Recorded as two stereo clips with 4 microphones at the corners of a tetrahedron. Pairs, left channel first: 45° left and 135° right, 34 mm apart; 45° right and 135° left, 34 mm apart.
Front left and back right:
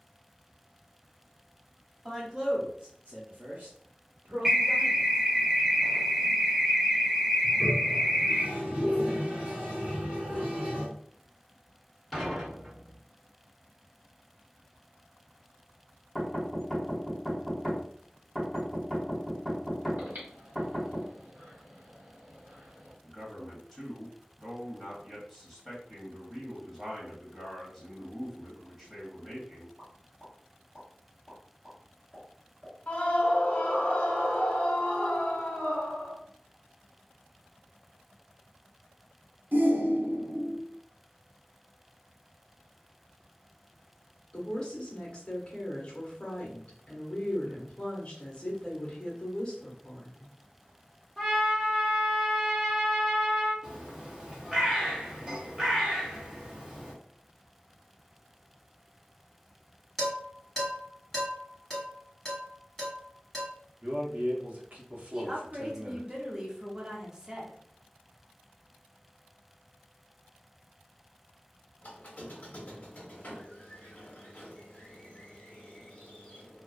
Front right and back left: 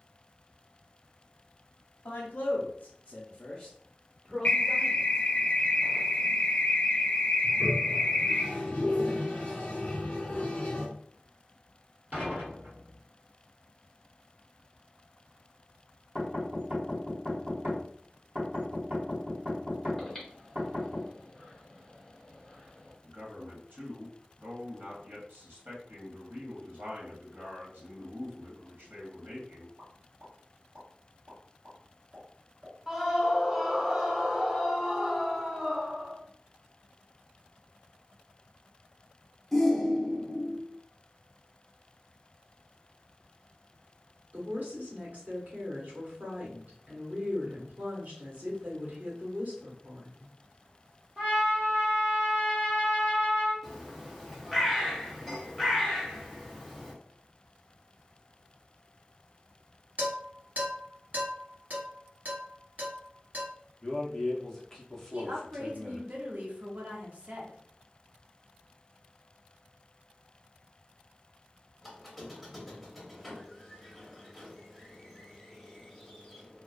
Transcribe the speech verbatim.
"Fine clothes," said the first. "Pearls and Government, too, though not yet suspecting the real design of the guards in the movement which they were making, the horses next their carriage were frightened and reared and plunged as if they would hit the Whistler party. You ought to be able to keep afloat for ten minutes. He upbraids me bitterly for what I have said.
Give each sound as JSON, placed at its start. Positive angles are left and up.
{"t": 2.0, "sound": "a man speaking", "azimuth_deg": -45, "distance_m": 0.7}
{"t": 4.5, "sound": "an alarm", "azimuth_deg": -65, "distance_m": 0.5}
{"t": 7.4, "sound": "a toilet flushing", "azimuth_deg": -100, "distance_m": 1.0}
{"t": 12.1, "sound": "dishes clattering", "azimuth_deg": 135, "distance_m": 1.6}
{"t": 16.1, "sound": "knocking", "azimuth_deg": 135, "distance_m": 1.6}
{"t": 20.0, "sound": "breathing", "azimuth_deg": -130, "distance_m": 1.2}
{"t": 23.0, "sound": "a man speaking", "azimuth_deg": 145, "distance_m": 1.6}
{"t": 29.8, "sound": "a pop", "azimuth_deg": 140, "distance_m": 1.7}
{"t": 32.9, "sound": "a scream", "azimuth_deg": 60, "distance_m": 0.7}
{"t": 39.5, "sound": "a shout", "azimuth_deg": -135, "distance_m": 0.6}
{"t": 44.3, "sound": "a woman speaking", "azimuth_deg": 105, "distance_m": 0.9}
{"t": 51.2, "sound": "a trumpet", "azimuth_deg": 130, "distance_m": 0.9}
{"t": 53.6, "sound": "a bird", "azimuth_deg": -150, "distance_m": 0.7}
{"t": 60.0, "sound": "dishes clattering", "azimuth_deg": 125, "distance_m": 1.5}
{"t": 63.8, "sound": "a man speaking", "azimuth_deg": -115, "distance_m": 0.8}
{"t": 65.1, "sound": "a woman speaking", "azimuth_deg": 155, "distance_m": 0.6}
{"t": 71.8, "sound": "a squeak", "azimuth_deg": 45, "distance_m": 0.8}